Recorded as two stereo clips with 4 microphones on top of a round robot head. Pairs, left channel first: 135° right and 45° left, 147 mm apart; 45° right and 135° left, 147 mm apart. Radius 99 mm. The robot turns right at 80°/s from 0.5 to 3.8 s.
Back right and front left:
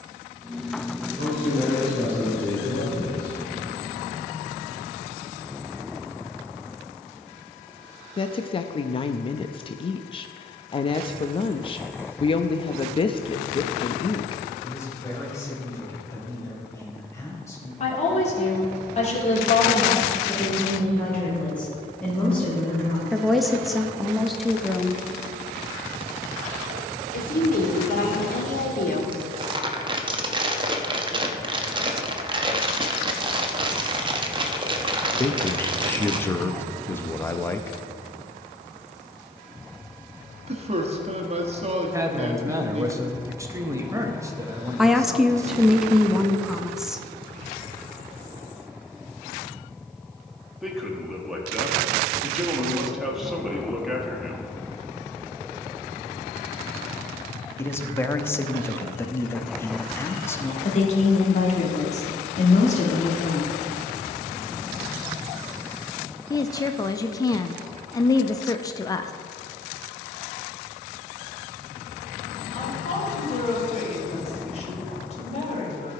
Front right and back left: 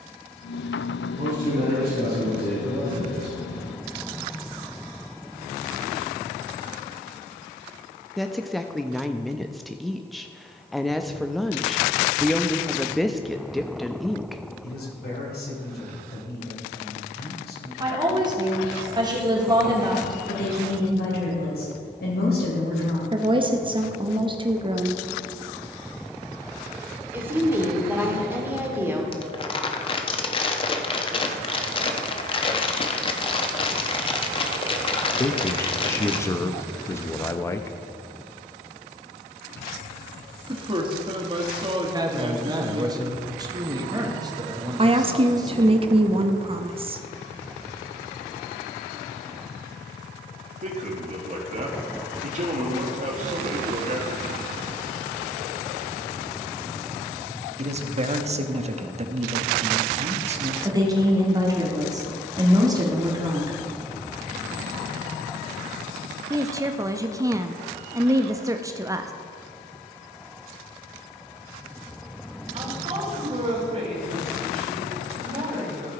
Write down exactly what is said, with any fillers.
Non si interessa a That's exactly nine minutes to each. And as for lunch, we only have a biscuit dipped in ink. It is very significant. I always knew I should live long enough to continue my dream list, and most are really not. Her voice had sunk almost to a groan. If you mean that I have any idea... Thinking, she observed, is what I like. The first time I saw Cadman's manner was extremely earnest. I ask you to make me one promise. They couldn't live like that. The gentleman must have somebody to look after him. It is very significant that neither can ask. But they came in by dribblets, and most of them were drunk. Be as cheerful as you can, and leave the search to us.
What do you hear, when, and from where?
1.2 s a man speaking: 90° left, 3 m; by 3.4 s 95° right, 3 m
8.2 s a woman speaking: 140° right, 0.5 m
14.6 s a man speaking: 60° right, 3.5 m
17.8 s a woman speaking: 170° right, 2.5 m
20.3 s a woman speaking: 50° right, 3 m
23.1 s a woman speaking: 135° left, 0.9 m
27.1 s a woman speaking: 150° right, 1.8 m
29.1 s crumpling: straight ahead, 0.9 m
35.2 s a man speaking: 85° right, 0.6 m
40.5 s a man speaking: 85° left, 1.3 m
41.9 s a man speaking: 100° left, 1.0 m
44.8 s a woman speaking: 130° left, 0.7 m
50.6 s a man speaking: 135° left, 1.5 m
57.6 s a man speaking: 155° left, 0.9 m
60.6 s a woman speaking: 165° right, 2.0 m
66.3 s a woman speaking: straight behind, 0.5 m
72.5 s a woman speaking: straight behind, 3 m